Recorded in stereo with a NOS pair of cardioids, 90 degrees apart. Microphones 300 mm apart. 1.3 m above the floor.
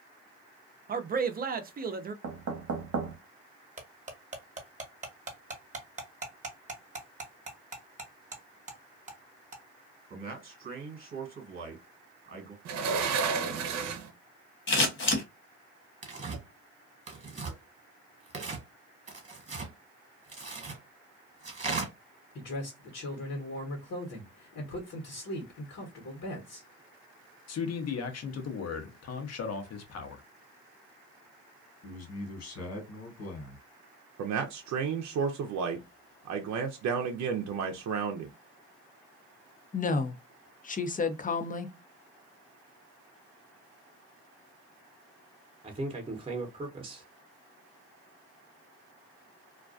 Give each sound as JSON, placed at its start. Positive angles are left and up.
{"t": 0.9, "sound": "a man speaking", "azimuth_deg": -30, "distance_m": 0.6}
{"t": 2.2, "sound": "knocking", "azimuth_deg": -45, "distance_m": 0.9}
{"t": 3.8, "sound": "cutlery clinking", "azimuth_deg": -25, "distance_m": 1.1}
{"t": 10.1, "sound": "a man speaking", "azimuth_deg": -30, "distance_m": 1.2}
{"t": 12.7, "sound": "a sliding door", "azimuth_deg": -65, "distance_m": 0.7}
{"t": 14.7, "sound": "scissors", "azimuth_deg": 40, "distance_m": 1.1}
{"t": 16.0, "sound": "tearing paper", "azimuth_deg": -25, "distance_m": 1.3}
{"t": 22.4, "sound": "a man speaking", "azimuth_deg": 65, "distance_m": 1.2}
{"t": 27.5, "sound": "a man speaking", "azimuth_deg": 60, "distance_m": 0.8}
{"t": 31.8, "sound": "a man speaking", "azimuth_deg": 65, "distance_m": 1.6}
{"t": 34.2, "sound": "a man speaking", "azimuth_deg": -65, "distance_m": 0.6}
{"t": 39.7, "sound": "a woman speaking", "azimuth_deg": 25, "distance_m": 0.5}
{"t": 45.6, "sound": "a man speaking", "azimuth_deg": -20, "distance_m": 0.9}